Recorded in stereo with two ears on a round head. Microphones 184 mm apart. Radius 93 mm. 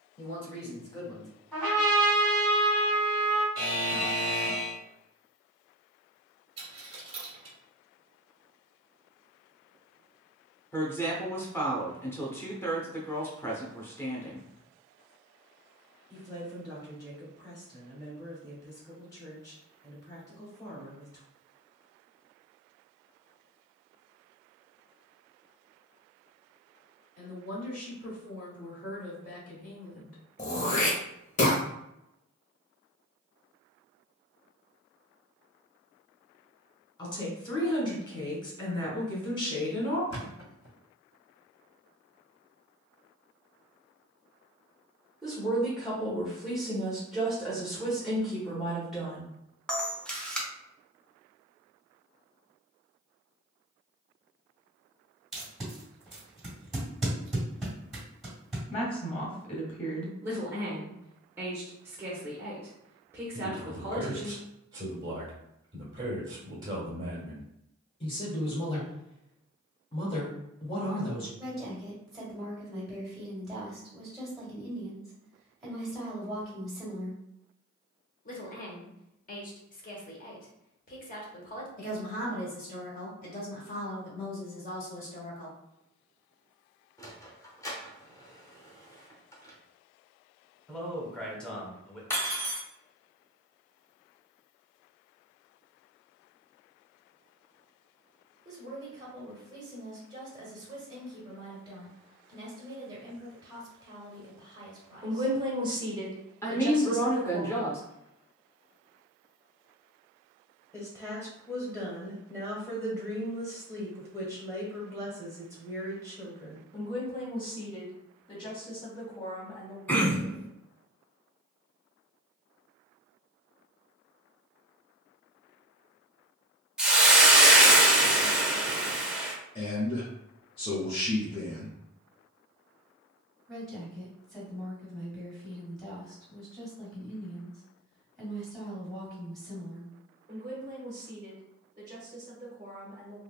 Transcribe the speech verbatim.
He wants reasons, good ones. Her example was followed until two-thirds of the girls present were standing. He fled from Doctor Jacob Preston, a member of the Episcopal Church and a practical farmer with and the wonders she performed were heard of back in England. I'll take three hundred cakes, and that will give them shade and all. This worthy couple were fleecing us just as a Swiss innkeeper might have done. Maximoff, it appeared. Little Anne, aged scarcely eight, peeks out of the politician. To the black, and the parrots will tell the madman. He said to his mother, "Mother, what are those?" Red Jacket said the mark of my bare feet in the dust was just like an Indian's, and my style of walking was similar. Little Anne, aged scarcely eight, peeks out of the polit- Because Muhammad is historical, it doesn't follow that Moses is also historical. Hello, cried Tom. This worthy couple were fleecing us just as a Swiss innkeeper might have done, and estimated their imperfect hospitality at the highest price. When Gwynplaine was seated, I mean Veronica and Jaws. His task was done, now for the dreamless sleep with which labor blesses its wearied children. When Gwynplaine was seated, the justice of the quorum and the And so will she then. Red Jacket said the mark of my bare feet in the dust was just like an Indian's, and my style of walking was similar. When Gwynplaine was seated, the justice of the quorum and the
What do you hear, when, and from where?
0.2 s a man speaking: 40° left (ahead or behind), 1.8 m; by 1.3 s 20° left (ahead or behind), 1.8 m
1.5 s a trumpet: 5° left (ahead or behind), 1.7 m
3.5 s a buzzer: 65° left (ahead or behind), 1.3 m
6.6 s a dropped coin: 25° right (ahead or behind), 1.2 m
10.7 s a woman speaking: 10° left (ahead or behind), 0.8 m
16.1 s a woman speaking: 15° left (ahead or behind), 1.7 m
27.2 s a woman speaking: 45° left (ahead or behind), 1.5 m
30.4 s throat clearing: 35° left (ahead or behind), 0.7 m
37.0 s a woman speaking: 25° left (ahead or behind), 1.6 m
40.1 s a thud: 80° left, 1.9 m
45.2 s a woman speaking: centre (ahead or behind), 1.3 m
49.7 s a camera shutter: 5° left (ahead or behind), 0.7 m
55.3 s tape being pulled: centre (ahead or behind), 2.0 m
58.7 s a woman speaking: 30° left (ahead or behind), 1.9 m
60.2 s a woman speaking: 10° right (ahead or behind), 0.9 m
63.3 s a man speaking: 20° right (ahead or behind), 1.6 m
68.0 s a man speaking: 25° left (ahead or behind), 1.7 m
71.4 s a woman speaking: centre (ahead or behind), 1.9 m
78.2 s a woman speaking: 40° left (ahead or behind), 1.0 m
81.8 s a woman speaking: 45° left (ahead or behind), 1.6 m
87.0 s a sliding door: 15° left (ahead or behind), 0.7 m
90.7 s a man speaking: 5° left (ahead or behind), 1.1 m
92.1 s cutlery clinking: 10° left (ahead or behind), 0.8 m
98.5 s a woman speaking: 20° right (ahead or behind), 1.5 m
105.0 s a woman speaking: 25° right (ahead or behind), 0.9 m
106.4 s a woman speaking: 15° left (ahead or behind), 0.8 m
110.7 s a woman speaking: 10° left (ahead or behind), 1.0 m
116.7 s a woman speaking: 15° left (ahead or behind), 1.5 m
119.9 s throat clearing: 10° left (ahead or behind), 0.5 m
126.8 s a hiss: 5° right (ahead or behind), 0.6 m
129.6 s a man speaking: 25° left (ahead or behind), 1.0 m
133.5 s a woman speaking: centre (ahead or behind), 1.9 m
140.3 s a woman speaking: 20° right (ahead or behind), 1.3 m